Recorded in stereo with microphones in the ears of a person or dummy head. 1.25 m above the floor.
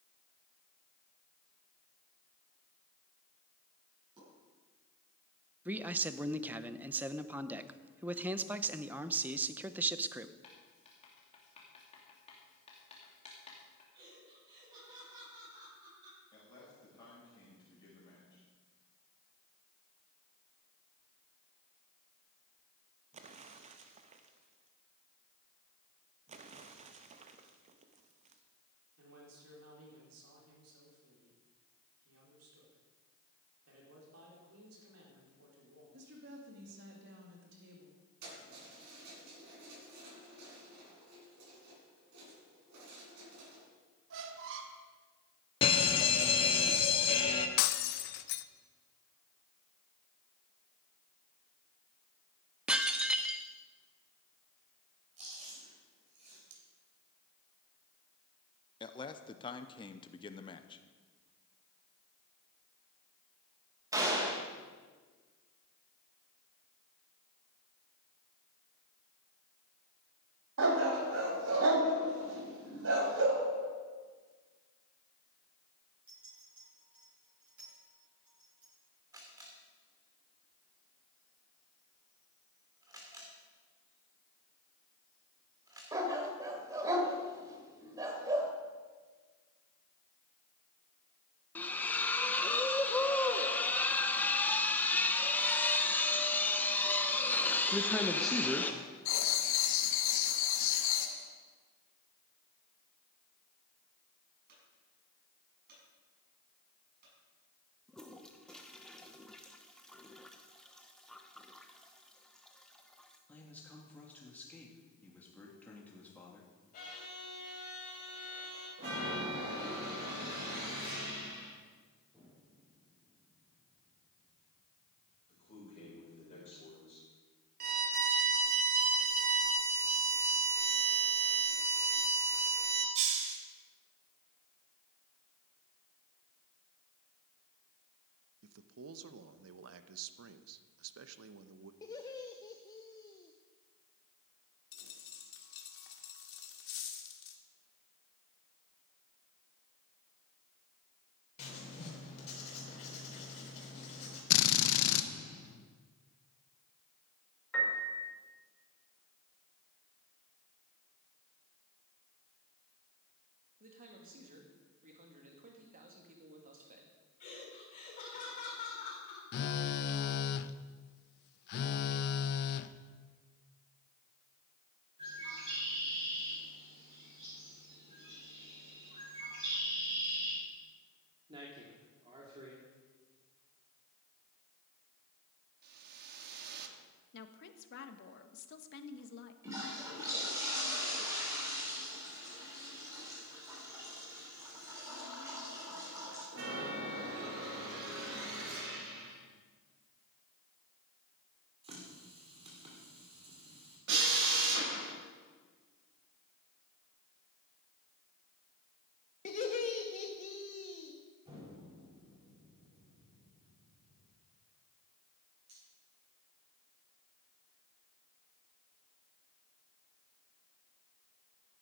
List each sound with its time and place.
4.2 s a pop: 25° right (ahead or behind), 8 m
5.7 s a man speaking: 5° right (ahead or behind), 0.7 m
10.4 s writing: 30° left (ahead or behind), 2.5 m
13.9 s laughter: 20° right (ahead or behind), 6 m
16.3 s a man speaking: 20° left (ahead or behind), 6 m
23.1 s an explosion: 35° right (ahead or behind), 0.8 m
29.0 s a man speaking: 85° right, 4.5 m
35.9 s a woman speaking: 65° right (ahead or behind), 2.5 m
38.2 s keys jangling: 55° right (ahead or behind), 8 m
44.1 s a squeak: 65° right (ahead or behind), 1.4 m
45.6 s a fire alarm: 25° left (ahead or behind), 0.8 m
47.6 s breaking glass: 55° left (ahead or behind), 0.5 m
52.7 s dishes clattering: 5° right (ahead or behind), 0.5 m
55.2 s chewing: 40° right (ahead or behind), 4.5 m
56.5 s cutlery clinking: 60° right (ahead or behind), 3.5 m
58.8 s a man speaking: 15° left (ahead or behind), 0.7 m
63.9 s a gunshot: 20° right (ahead or behind), 1.8 m
70.6 s a dog barking: 75° right (ahead or behind), 3.5 m
76.1 s a clink: 5° right (ahead or behind), 8.5 m
79.1 s a camera shutter: 25° right (ahead or behind), 2.5 m
85.9 s a dog barking: 15° right (ahead or behind), 2 m
91.5 s a splash: 10° left (ahead or behind), 1.2 m
97.7 s a man speaking: 5° left (ahead or behind), 0.8 m
99.0 s writing: 70° left (ahead or behind), 1.4 m
104.5 s a clunk: 50° right (ahead or behind), 6.5 m
107.9 s a toilet flushing: centre (ahead or behind), 1.0 m
113.3 s a man speaking: 10° left (ahead or behind), 2 m
116.7 s a violin: 45° left (ahead or behind), 4.5 m
118.8 s a chime: 50° right (ahead or behind), 6 m
122.1 s an explosion: centre (ahead or behind), 7.5 m
125.3 s a man speaking: 35° left (ahead or behind), 6 m
127.6 s a violin: 50° right (ahead or behind), 1.2 m
132.9 s a hiss: 35° right (ahead or behind), 1.7 m
138.4 s a man speaking: 75° right (ahead or behind), 0.7 m
141.8 s laughter: 15° left (ahead or behind), 0.7 m
144.7 s a dropped coin: 70° left (ahead or behind), 1.6 m
151.4 s writing: 40° left (ahead or behind), 4 m
154.3 s a drill: 70° left (ahead or behind), 1.0 m
157.5 s a piano: 10° left (ahead or behind), 4 m
163.6 s a man speaking: 45° right (ahead or behind), 2 m
167.2 s laughter: 40° left (ahead or behind), 4 m
169.3 s a phone buzzing: 60° left (ahead or behind), 0.6 m
175.0 s a bird: 35° right (ahead or behind), 7 m
181.3 s a man speaking: 20° right (ahead or behind), 2.5 m
185.6 s a whoosh: 50° right (ahead or behind), 1.5 m
187.1 s a woman speaking: 70° left (ahead or behind), 1.2 m
189.4 s a toilet flushing: 20° right (ahead or behind), 3.5 m
196.3 s a chime: 75° right (ahead or behind), 3 m
201.6 s a running tap: 30° right (ahead or behind), 2.5 m
203.9 s a drill: 65° right (ahead or behind), 6.5 m
209.2 s laughter: 35° left (ahead or behind), 1.4 m
211.2 s an explosion: 25° right (ahead or behind), 7.5 m
215.5 s cutlery clinking: 35° right (ahead or behind), 6.5 m